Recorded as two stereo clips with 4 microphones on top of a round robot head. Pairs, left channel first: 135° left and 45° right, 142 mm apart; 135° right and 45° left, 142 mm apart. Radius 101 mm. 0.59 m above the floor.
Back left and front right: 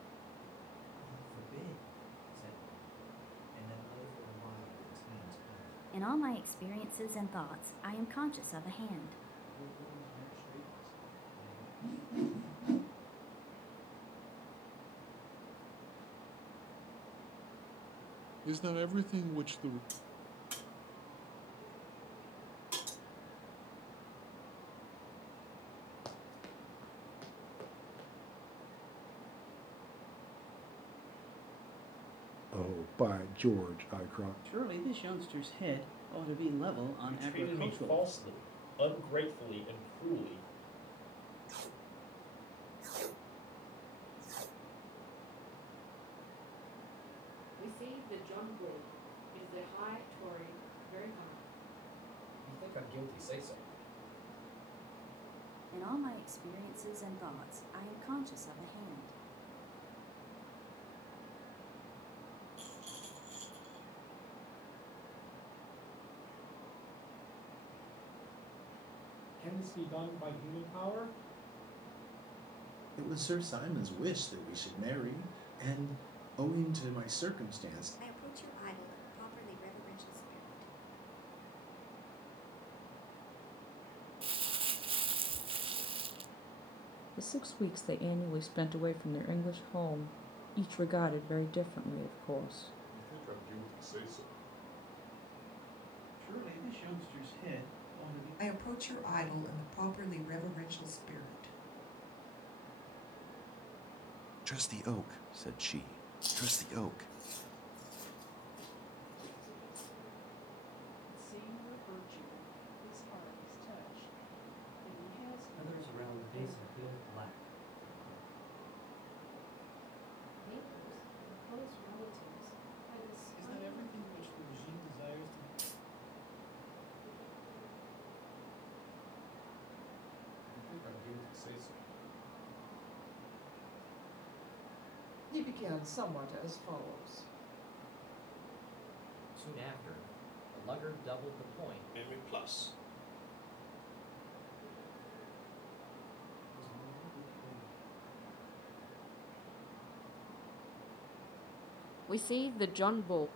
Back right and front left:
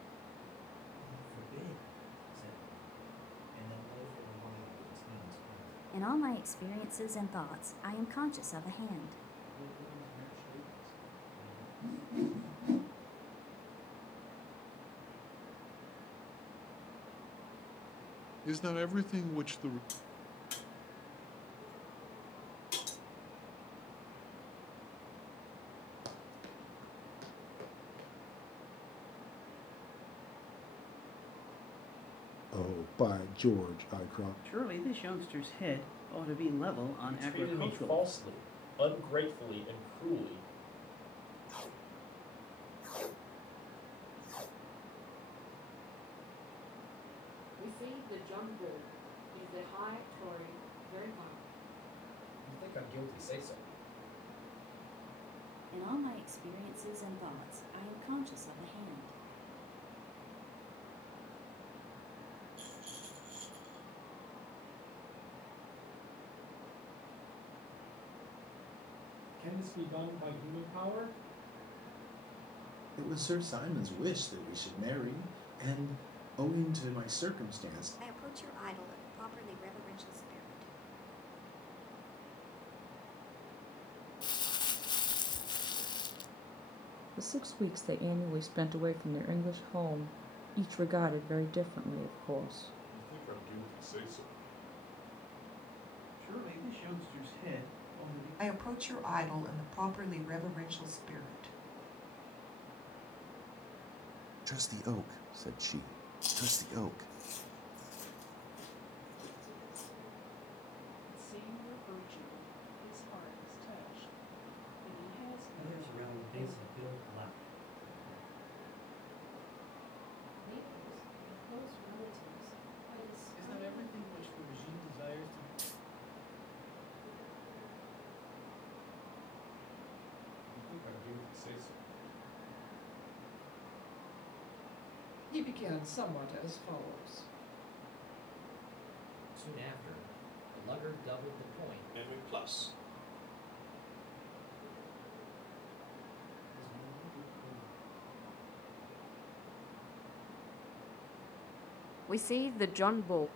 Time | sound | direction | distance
1.0 | a man speaking | 40° left | 7.5 m
5.9 | a woman speaking | 165° right | 1.2 m
9.6 | a man speaking | 15° left | 5 m
11.8 | a whoosh | 40° left | 7 m
18.4 | a man speaking | 50° right | 0.6 m
19.9 | a crack | 125° right | 4 m
26.1 | running footsteps | 50° left | 1.5 m
32.5 | a man speaking | 115° right | 0.7 m
34.5 | a man speaking | 60° right | 1.1 m
37.1 | a man speaking | 170° left | 3.5 m
41.5 | tape being pulled | 50° right | 0.6 m
47.6 | a woman speaking | 10° right | 3 m
52.4 | a man speaking | 100° right | 3.5 m
55.7 | a woman speaking | 15° left | 1.5 m
62.6 | a rattle | 5° right | 6 m
69.4 | a man speaking | 50° left | 2.5 m
73.0 | a man speaking | straight ahead | 1.5 m
78.0 | a woman speaking | 135° left | 2 m
84.2 | crumpling | 85° right | 0.7 m
87.2 | a woman speaking | 95° left | 0.7 m
92.9 | a man speaking | 110° right | 2.5 m
96.2 | a man speaking | 5° left | 4 m
98.4 | a woman speaking | 130° left | 2.5 m
104.5 | a man speaking | 35° left | 0.7 m
106.2 | chewing | 170° right | 3.5 m
111.1 | a woman speaking | 175° right | 2 m
115.6 | a man speaking | 15° left | 5.5 m
120.4 | a woman speaking | 30° left | 7 m
123.3 | a man speaking | 145° left | 3 m
125.6 | a dropped coin | 10° right | 4.5 m
130.5 | a man speaking | 15° left | 5 m
135.3 | a woman speaking | 115° right | 3 m
139.4 | a man speaking | 35° left | 3.5 m
141.9 | a man speaking | 90° left | 1.9 m
146.6 | a man speaking | 5° left | 6 m
152.1 | a woman speaking | 170° left | 0.7 m